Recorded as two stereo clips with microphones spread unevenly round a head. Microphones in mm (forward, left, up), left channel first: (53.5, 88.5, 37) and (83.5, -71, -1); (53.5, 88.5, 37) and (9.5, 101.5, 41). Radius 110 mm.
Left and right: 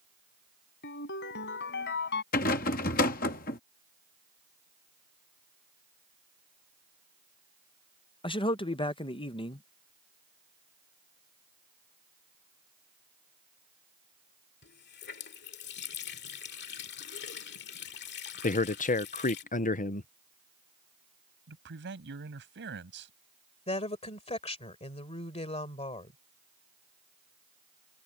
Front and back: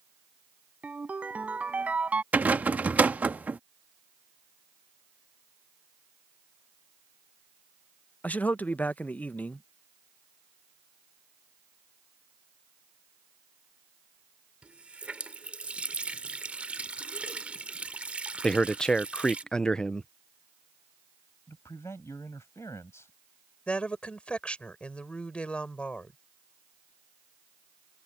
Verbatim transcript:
I should hope to be back in the evening. They heard a chair creak under him. To prevent your interference. That of a confectioner in the Rue des Lombards.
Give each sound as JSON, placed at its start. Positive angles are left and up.
{"t": 0.8, "sound": "a ringtone", "azimuth_deg": 110}
{"t": 2.3, "sound": "a rattle", "azimuth_deg": 120}
{"t": 8.2, "sound": "a man speaking", "azimuth_deg": 45}
{"t": 14.6, "sound": "a running tap", "azimuth_deg": 105}
{"t": 18.4, "sound": "a man speaking", "azimuth_deg": 60}
{"t": 21.5, "sound": "a man speaking", "azimuth_deg": -75}
{"t": 23.7, "sound": "a woman speaking", "azimuth_deg": 50}